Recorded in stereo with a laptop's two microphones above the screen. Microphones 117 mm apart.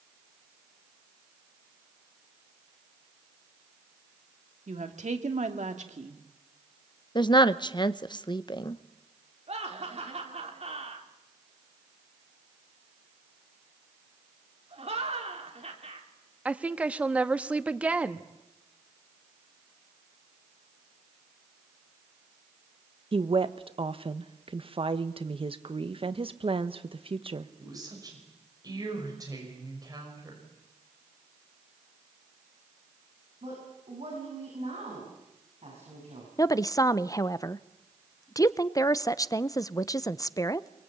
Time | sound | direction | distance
4.7 | a woman speaking | 85° right | 2 m
7.2 | a woman speaking | 40° left (ahead or behind) | 0.7 m
9.5 | laughter | 65° right (ahead or behind) | 3.5 m
16.4 | a woman speaking | 10° right (ahead or behind) | 1.3 m
23.1 | a woman speaking | 50° right (ahead or behind) | 1.2 m
27.6 | a woman speaking | 30° right (ahead or behind) | 6 m
33.4 | a woman speaking | 65° right (ahead or behind) | 7 m
36.4 | a woman speaking | 30° left (ahead or behind) | 0.6 m